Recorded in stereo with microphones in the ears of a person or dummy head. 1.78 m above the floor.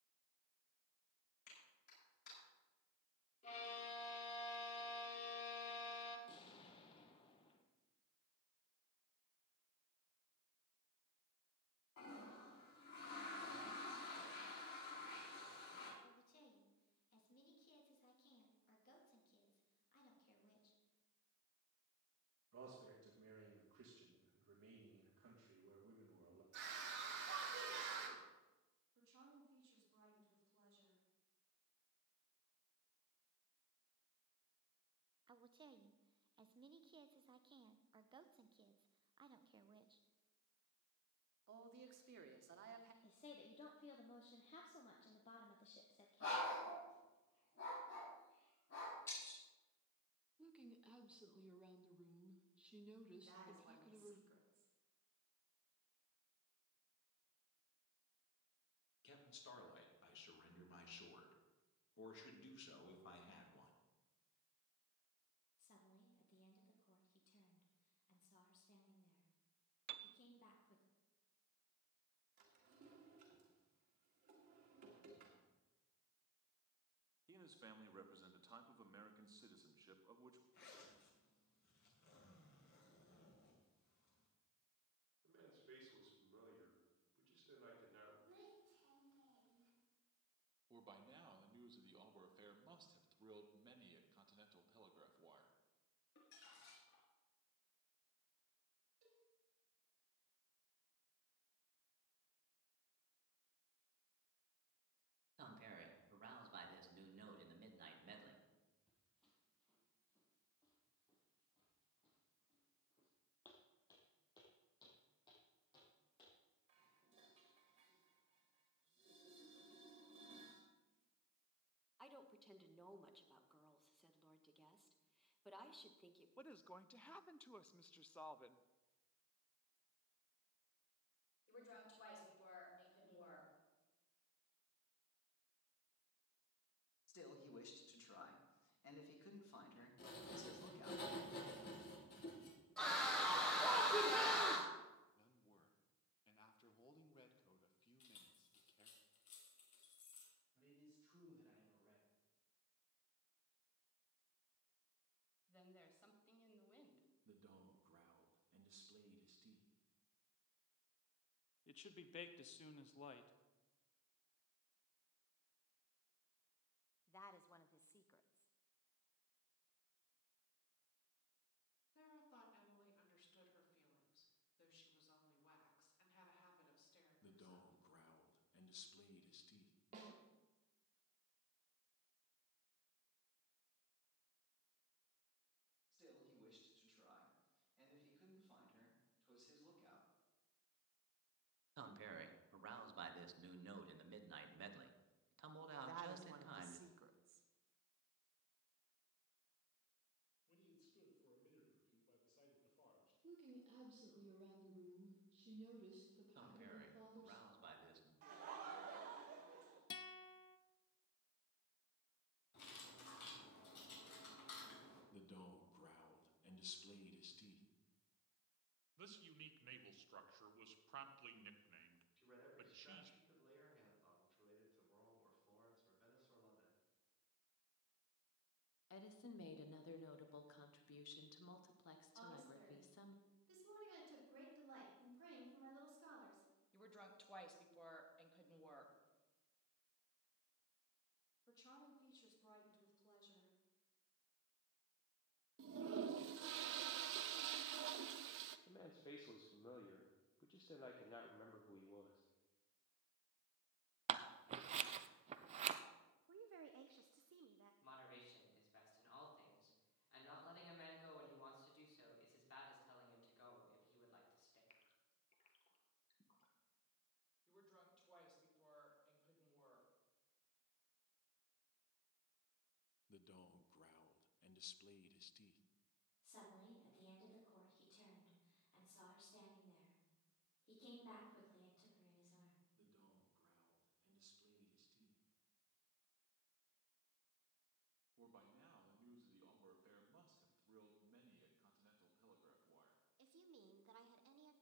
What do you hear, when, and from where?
1.5 s a clap: 65° left (ahead or behind), 7 m
3.4 s a violin: 40° left (ahead or behind), 1.9 m
6.3 s an explosion: 30° left (ahead or behind), 1.3 m
12.0 s a toilet flushing: 55° left (ahead or behind), 4 m
16.0 s a woman speaking: 50° left (ahead or behind), 3.5 m
22.5 s a man speaking: 75° right (ahead or behind), 2.5 m
26.5 s a scream: 60° right (ahead or behind), 4 m
28.9 s a woman speaking: 70° right (ahead or behind), 4 m
35.3 s a woman speaking: 25° right (ahead or behind), 0.7 m
41.5 s a man speaking: 55° right (ahead or behind), 1.5 m
43.0 s a woman speaking: 35° left (ahead or behind), 1.3 m
46.2 s a dog barking: 70° left (ahead or behind), 5.5 m
49.1 s breaking glass: 15° left (ahead or behind), 7 m
50.4 s a woman speaking: 5° right (ahead or behind), 1.5 m
53.2 s a woman speaking: 65° right (ahead or behind), 3 m
59.0 s a man speaking: 65° left (ahead or behind), 2.5 m
65.6 s a woman speaking: 45° left (ahead or behind), 1.8 m
69.9 s a piano: 60° right (ahead or behind), 0.5 m
72.4 s a drawer: 45° right (ahead or behind), 1.7 m
77.3 s a man speaking: 15° right (ahead or behind), 1.2 m
80.5 s a zipper: 50° left (ahead or behind), 2.5 m
85.2 s a man speaking: 75° right (ahead or behind), 4.5 m
88.3 s a child speaking: 65° right (ahead or behind), 6.5 m
90.7 s a man speaking: 25° right (ahead or behind), 1.7 m
96.2 s crumpling: 60° left (ahead or behind), 4 m
99.0 s a cowbell: 70° right (ahead or behind), 7.5 m
105.4 s a man speaking: 45° right (ahead or behind), 2.5 m
108.9 s footsteps: centre (ahead or behind), 3.5 m; by 113.1 s 40° left (ahead or behind), 5.5 m
113.5 s footsteps: 15° left (ahead or behind), 3.5 m; by 116.3 s 30° left (ahead or behind), 7.5 m
116.7 s dishes clattering: 35° right (ahead or behind), 1.7 m
122.0 s a woman speaking: centre (ahead or behind), 1.3 m
126.4 s a woman speaking: 10° left (ahead or behind), 0.6 m
131.5 s a woman speaking: 70° left (ahead or behind), 6 m
137.1 s a man speaking: 70° left (ahead or behind), 2.5 m
140.0 s writing: 55° left (ahead or behind), 3.5 m
142.8 s a scream: 5° left (ahead or behind), 1.3 m
145.2 s a man speaking: 25° left (ahead or behind), 1.3 m
148.0 s keys jangling: 40° left (ahead or behind), 3 m
150.5 s a man speaking: 15° right (ahead or behind), 7.5 m
155.5 s a woman speaking: 15° left (ahead or behind), 1.9 m
157.2 s a man speaking: 60° right (ahead or behind), 1.3 m
161.7 s a man speaking: 35° left (ahead or behind), 0.7 m
167.1 s a woman speaking: 15° left (ahead or behind), 0.7 m
171.9 s a woman speaking: 55° left (ahead or behind), 3.5 m
177.2 s a man speaking: 65° left (ahead or behind), 1.7 m
179.9 s a snare drum: 40° right (ahead or behind), 3.5 m
185.9 s a man speaking: 5° right (ahead or behind), 7.5 m
191.8 s a man speaking: 70° right (ahead or behind), 1.3 m
195.8 s a woman speaking: 60° right (ahead or behind), 0.9 m
200.5 s a man speaking: 50° left (ahead or behind), 3 m
203.2 s a woman speaking: 35° right (ahead or behind), 1.9 m
206.3 s a man speaking: 50° right (ahead or behind), 2.5 m
208.2 s laughter: 45° right (ahead or behind), 1.7 m
209.9 s a guitar: 25° left (ahead or behind), 0.5 m
212.5 s cutlery clinking: 55° left (ahead or behind), 5 m
215.1 s a man speaking: 40° left (ahead or behind), 2.5 m
219.0 s a man speaking: 65° right (ahead or behind), 1.4 m
222.2 s a man speaking: 5° right (ahead or behind), 6.5 m
228.9 s a woman speaking: 75° left (ahead or behind), 1.1 m
232.2 s a woman speaking: 80° right, 3.5 m
236.7 s a woman speaking: 5° left (ahead or behind), 2.5 m
241.5 s a woman speaking: 20° left (ahead or behind), 3.5 m
245.6 s a toilet flushing: 65° right (ahead or behind), 0.8 m
248.7 s a man speaking: 25° left (ahead or behind), 1.3 m
254.1 s scissors: 35° right (ahead or behind), 0.7 m
256.3 s a woman speaking: 65° right (ahead or behind), 0.9 m
257.8 s a man speaking: 75° left (ahead or behind), 5 m
264.7 s a gasp: 35° left (ahead or behind), 1.8 m
267.5 s a woman speaking: 5° left (ahead or behind), 6.5 m
273.1 s a man speaking: 50° left (ahead or behind), 0.9 m
276.2 s a woman speaking: 50° left (ahead or behind), 5 m
282.8 s a man speaking: 80° right, 4 m
288.2 s a man speaking: 75° right (ahead or behind), 1.6 m
293.2 s a woman speaking: 65° right (ahead or behind), 1.1 m